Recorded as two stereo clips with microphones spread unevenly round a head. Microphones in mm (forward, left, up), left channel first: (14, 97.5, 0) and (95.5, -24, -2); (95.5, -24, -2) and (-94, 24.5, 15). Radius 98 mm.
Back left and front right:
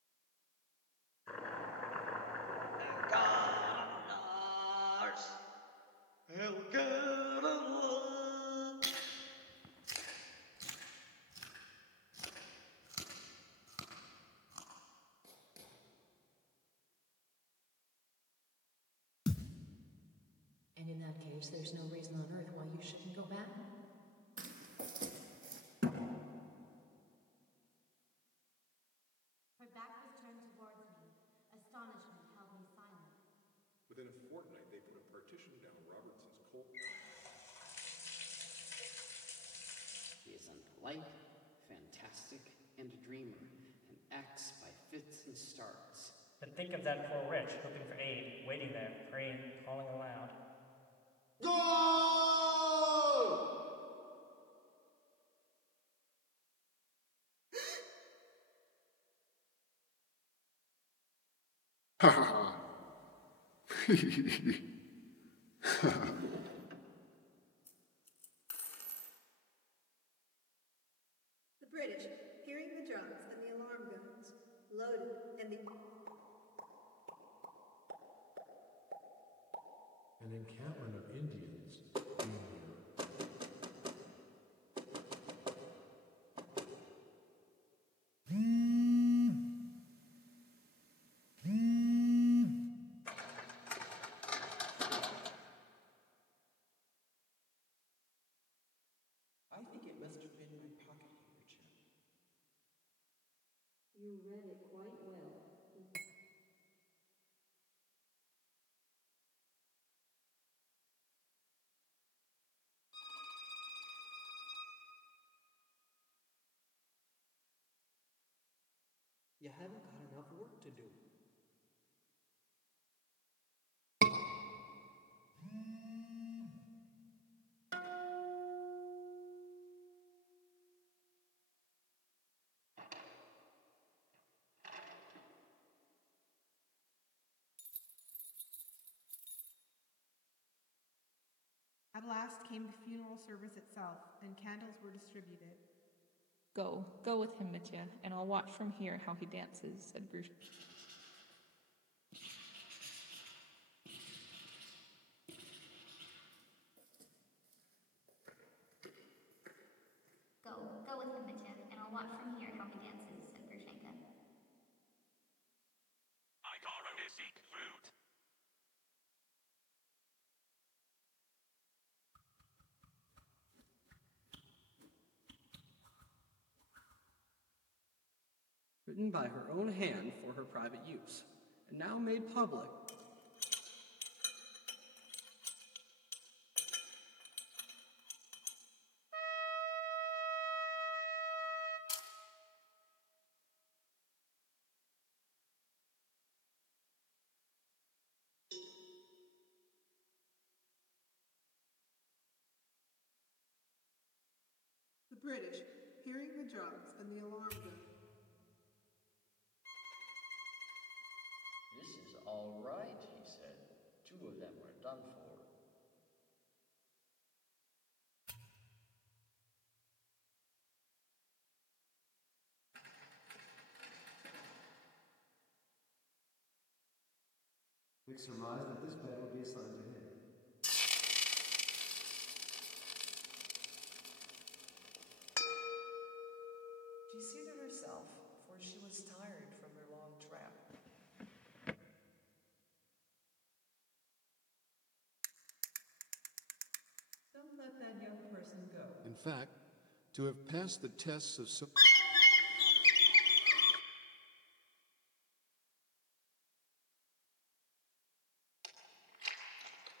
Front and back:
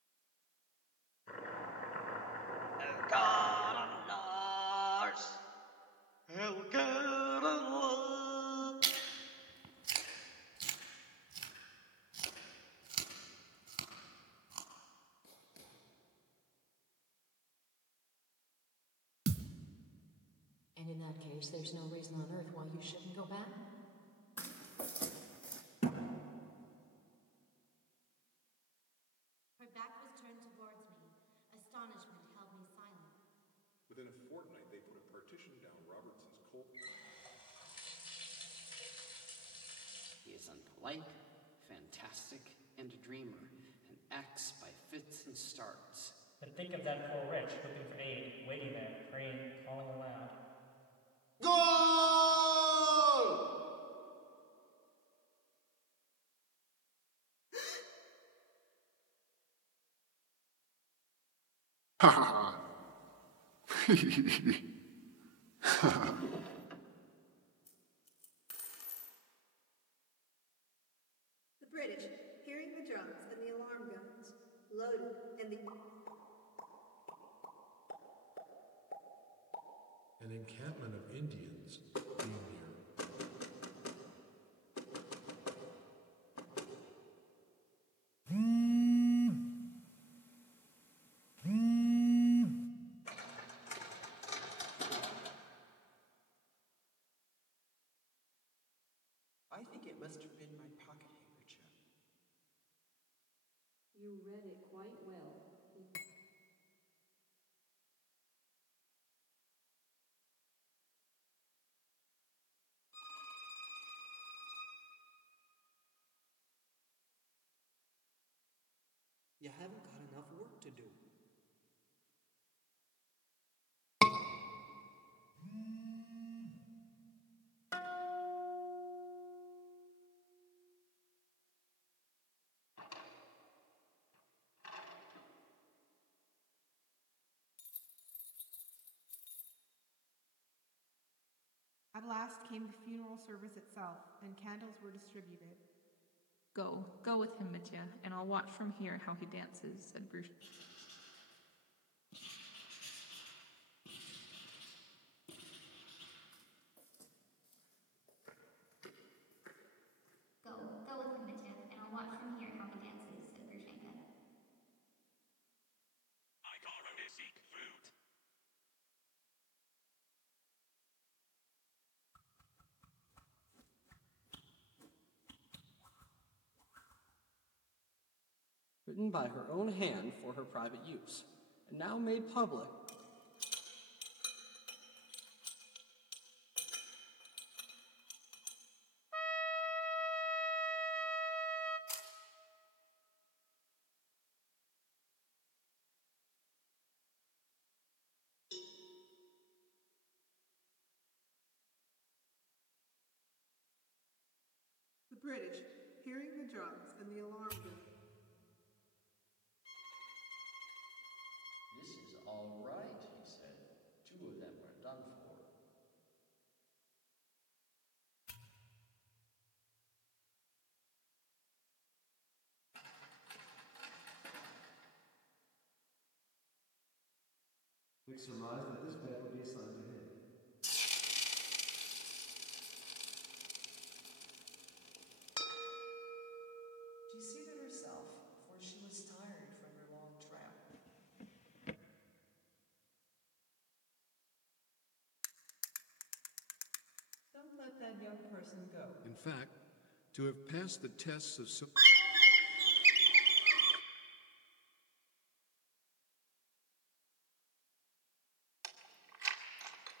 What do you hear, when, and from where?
1.3 s chopping: 40° left, 6.5 m
2.8 s singing: 100° right, 1.6 m
8.8 s chewing: 130° right, 3 m
15.2 s writing: 10° left, 9.5 m
19.3 s a thud: 150° right, 2.0 m
20.8 s a woman speaking: 80° right, 4 m
24.4 s footsteps: 95° right, 2.5 m; by 25.6 s 100° right, 3.5 m
25.8 s a thud: 75° right, 3 m
29.6 s a woman speaking: 130° right, 4 m
33.9 s a man speaking: 60° right, 3 m
36.7 s a running tap: 55° left, 3 m
40.2 s a man speaking: 110° right, 2.5 m
46.4 s a man speaking: 50° left, 4 m
51.4 s a shout: 125° right, 3.5 m
57.5 s a gasp: 45° right, 1.6 m
62.0 s laughter: 155° left, 0.5 m
66.0 s a drawer: 100° right, 1.3 m
67.7 s a dropped coin: 50° left, 5 m
71.6 s a woman speaking: 60° right, 3.5 m
75.7 s a pop: 60° right, 3 m
80.2 s a man speaking: 135° right, 4 m
82.0 s knocking: straight ahead, 2 m
88.3 s a phone buzzing: 95° right, 0.9 m
93.1 s footsteps: 45° left, 4.5 m; by 95.4 s 40° left, 1.7 m
99.5 s a woman speaking: 105° right, 4 m
103.9 s a woman speaking: 120° right, 3.5 m
106.0 s cutlery clinking: 40° right, 0.8 m
112.9 s a violin: 60° left, 5 m
119.4 s a man speaking: 140° right, 3 m
124.0 s a scream: 100° right, 1.2 m
125.3 s a phone buzzing: 30° left, 6 m
127.7 s a guitar: 95° right, 3 m
132.8 s a drawer: 25° right, 3 m
137.6 s keys jangling: 30° right, 2.0 m
141.9 s a woman speaking: 90° left, 1.3 m
146.6 s a woman speaking: 10° right, 1.0 m
150.4 s writing: 35° right, 7.5 m
156.3 s footsteps: 110° right, 3 m; by 160.2 s 35° right, 4.5 m
160.4 s a woman speaking: 45° left, 8 m
166.4 s whispering: 25° left, 0.6 m
172.2 s a whoosh: 90° right, 1.4 m
178.9 s a man speaking: 75° right, 1.2 m
182.9 s a rattle: 50° left, 3 m
189.1 s a trumpet: 100° right, 1.2 m
191.9 s a camera shutter: 60° left, 3 m
198.5 s a cowbell: 50° right, 5 m
205.1 s a woman speaking: 65° left, 3 m
207.5 s a pop: 85° right, 2.5 m
209.7 s a violin: 50° left, 4.5 m
211.7 s a man speaking: 25° left, 4.5 m
218.3 s a pop: 5° left, 2.5 m
222.7 s footsteps: 75° right, 5 m; by 224.9 s 105° right, 5.5 m
228.1 s a man speaking: 55° left, 9.5 m
230.6 s frying: 45° left, 2.5 m
235.4 s a bell: 50° left, 2.5 m
237.1 s a woman speaking: 20° left, 5.5 m
240.7 s a drawer: 40° left, 0.5 m
245.2 s cutlery clinking: 35° right, 0.7 m
247.3 s a woman speaking: 70° right, 5 m
249.0 s a man speaking: 5° left, 0.5 m
251.8 s a bird: 125° left, 0.6 m
258.6 s chewing: 120° right, 2 m